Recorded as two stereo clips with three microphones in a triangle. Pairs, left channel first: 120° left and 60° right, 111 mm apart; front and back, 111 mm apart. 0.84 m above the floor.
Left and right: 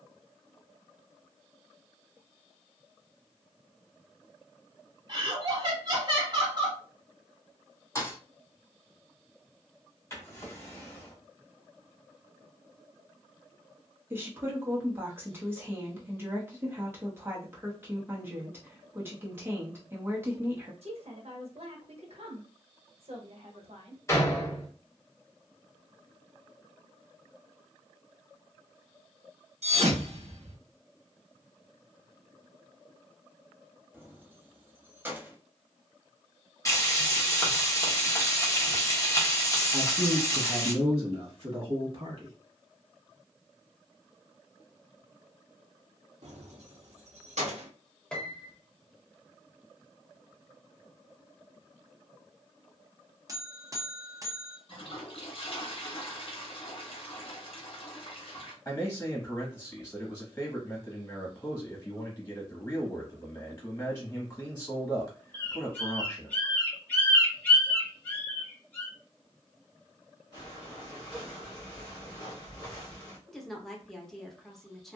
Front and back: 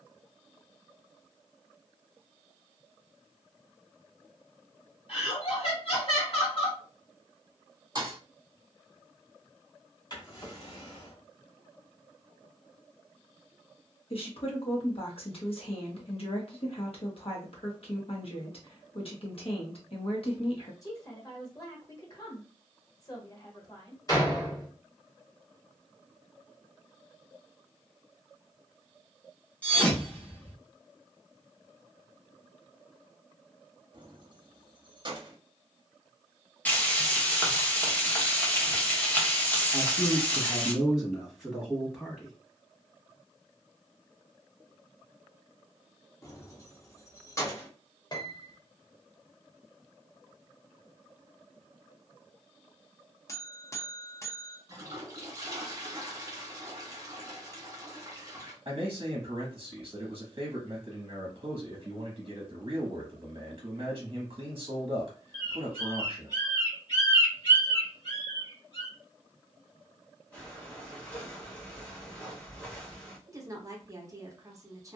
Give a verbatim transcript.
She put a golden box into his hand and directed him how to apply the perfume unguent which it contained, and where to meet her. You said if I was black we could come, Sylvia had replied. I proved to have nose enough for the whole party. I may say in parentheses that it was a favorite method in Mariposa if you wanted to get at the real worth of a man to imagine him clean sold up, put up for auction. He does not like the idea of crossing the channel.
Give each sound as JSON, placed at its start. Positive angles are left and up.
{"t": 5.1, "sound": "laughter", "azimuth_deg": -20, "distance_m": 1.5}
{"t": 8.0, "sound": "a thud", "azimuth_deg": 165, "distance_m": 1.0}
{"t": 10.1, "sound": "a drawer", "azimuth_deg": 50, "distance_m": 1.5}
{"t": 14.1, "sound": "a woman speaking", "azimuth_deg": 5, "distance_m": 1.0}
{"t": 20.8, "sound": "a woman speaking", "azimuth_deg": -50, "distance_m": 1.2}
{"t": 24.1, "sound": "a door slam", "azimuth_deg": 55, "distance_m": 1.3}
{"t": 29.6, "sound": "a thud", "azimuth_deg": -75, "distance_m": 0.7}
{"t": 33.9, "sound": "keys jangling", "azimuth_deg": -135, "distance_m": 0.6}
{"t": 36.6, "sound": "frying", "azimuth_deg": 70, "distance_m": 0.9}
{"t": 39.7, "sound": "a man speaking", "azimuth_deg": -80, "distance_m": 1.0}
{"t": 46.2, "sound": "keys jangling", "azimuth_deg": -60, "distance_m": 0.6}
{"t": 48.1, "sound": "a piano", "azimuth_deg": 40, "distance_m": 0.7}
{"t": 53.3, "sound": "a buzzer", "azimuth_deg": -35, "distance_m": 0.6}
{"t": 54.7, "sound": "a toilet flushing", "azimuth_deg": 130, "distance_m": 0.9}
{"t": 58.6, "sound": "a man speaking", "azimuth_deg": 180, "distance_m": 1.2}
{"t": 65.3, "sound": "a bird", "azimuth_deg": 45, "distance_m": 1.6}
{"t": 70.3, "sound": "breathing", "azimuth_deg": 75, "distance_m": 1.3}
{"t": 73.3, "sound": "a woman speaking", "azimuth_deg": -155, "distance_m": 0.7}